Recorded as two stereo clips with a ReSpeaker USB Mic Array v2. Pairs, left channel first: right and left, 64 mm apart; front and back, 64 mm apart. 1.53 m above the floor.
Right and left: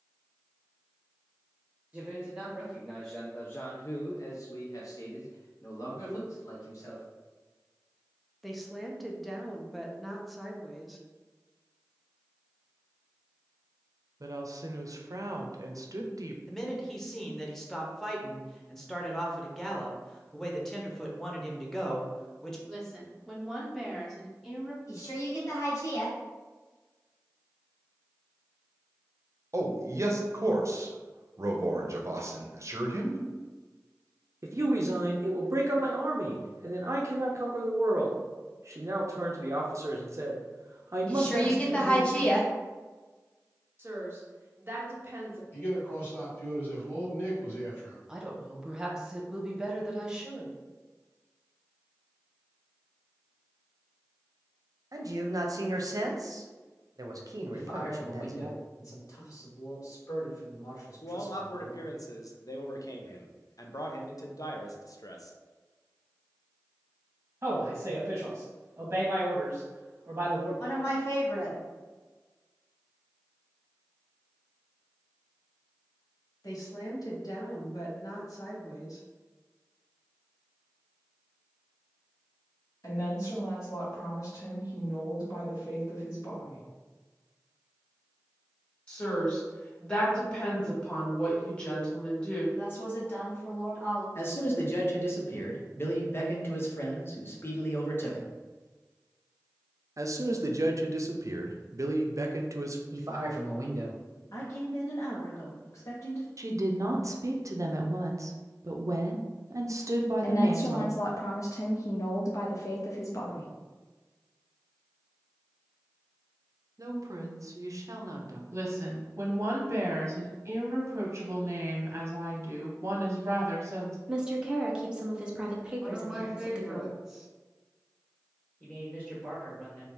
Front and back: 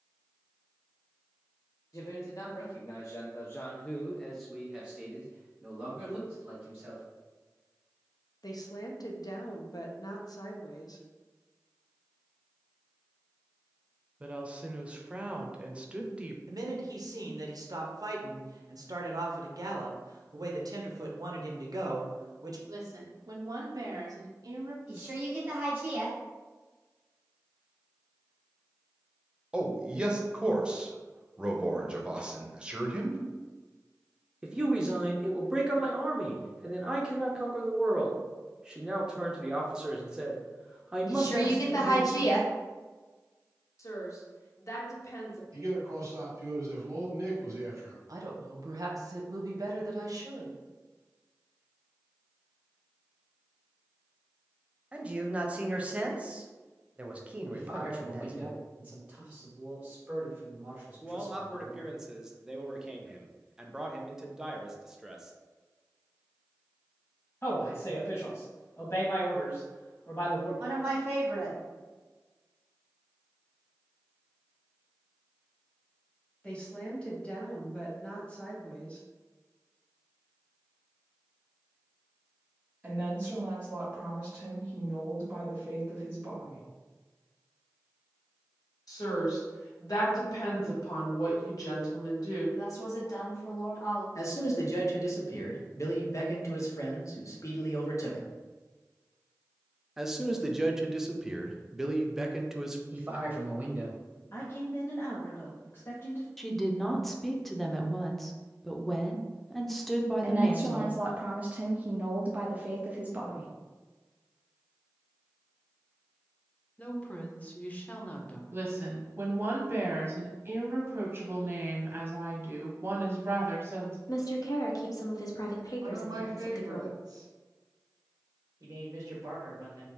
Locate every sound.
1.9 s a man speaking: 25° left, 1.0 m; by 7.0 s 120° right, 1.9 m
8.4 s a woman speaking: straight ahead, 0.7 m
14.2 s a woman speaking: 110° left, 0.6 m
16.5 s a man speaking: 175° right, 0.9 m
22.7 s a woman speaking: 175° right, 0.6 m
24.9 s a woman speaking: 120° right, 1.8 m
29.5 s a man speaking: 105° left, 0.7 m
34.4 s a man speaking: 105° left, 0.5 m
41.1 s a woman speaking: 15° right, 0.9 m
43.8 s a woman speaking: 40° left, 1.0 m
45.5 s a man speaking: 140° right, 1.6 m
48.1 s a woman speaking: 170° left, 0.9 m
54.9 s a man speaking: 110° left, 0.7 m
57.5 s a man speaking: 115° right, 1.7 m
61.0 s a man speaking: 100° right, 0.6 m
67.4 s a man speaking: 50° left, 1.5 m
70.6 s a woman speaking: 130° right, 1.3 m
76.4 s a woman speaking: 70° right, 1.3 m
82.8 s a woman speaking: 105° right, 1.4 m
88.9 s a woman speaking: 15° right, 1.7 m
92.5 s a woman speaking: 30° right, 1.5 m
94.2 s a man speaking: 35° right, 0.9 m
100.0 s a man speaking: 100° left, 0.5 m
102.9 s a man speaking: 120° left, 0.6 m
104.3 s a woman speaking: 50° right, 0.8 m
106.4 s a woman speaking: 85° left, 0.6 m
110.2 s a woman speaking: 115° right, 0.5 m
116.8 s a woman speaking: 65° left, 0.7 m
118.5 s a woman speaking: 135° left, 0.7 m
124.1 s a woman speaking: 15° left, 0.6 m
125.8 s a woman speaking: 175° right, 1.4 m
128.6 s a man speaking: 145° right, 1.5 m